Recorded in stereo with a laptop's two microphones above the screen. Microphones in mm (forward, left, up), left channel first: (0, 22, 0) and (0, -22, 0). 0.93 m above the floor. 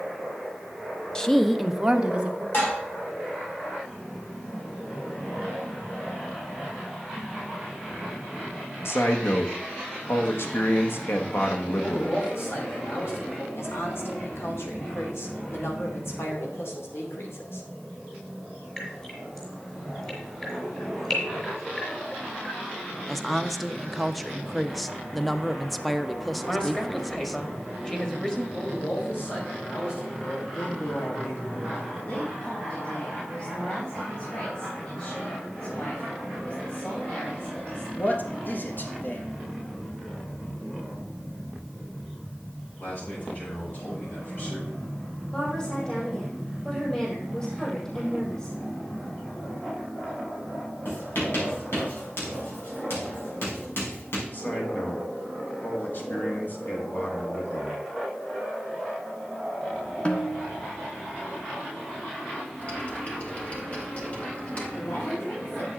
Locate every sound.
1.1 s a woman speaking: 20° left (ahead or behind), 0.7 m; by 2.4 s 25° right (ahead or behind), 1.5 m
2.5 s dishes clattering: 50° left (ahead or behind), 4 m
8.8 s a man speaking: 65° left (ahead or behind), 1.2 m
11.8 s a man speaking: 80° left, 5 m
13.6 s a woman speaking: 80° left, 2.5 m
18.8 s dripping: 20° left (ahead or behind), 2.0 m
23.1 s a woman speaking: centre (ahead or behind), 0.7 m
26.5 s a woman speaking: 20° left (ahead or behind), 1.3 m
28.5 s a man speaking: 75° left (ahead or behind), 4.5 m
30.5 s a man speaking: 70° left (ahead or behind), 2.5 m
31.9 s a woman speaking: 40° left (ahead or behind), 3.5 m
38.0 s a man speaking: 45° left (ahead or behind), 1.6 m
42.8 s a man speaking: 55° left (ahead or behind), 5.5 m
45.3 s a woman speaking: 20° left (ahead or behind), 4.5 m
50.9 s writing: 60° left (ahead or behind), 5 m
54.3 s a man speaking: 45° left (ahead or behind), 1.7 m
60.0 s a snare drum: 25° left (ahead or behind), 1.2 m
62.6 s typing on a keyboard: 35° left (ahead or behind), 2.5 m
64.8 s a woman speaking: 85° left, 5.5 m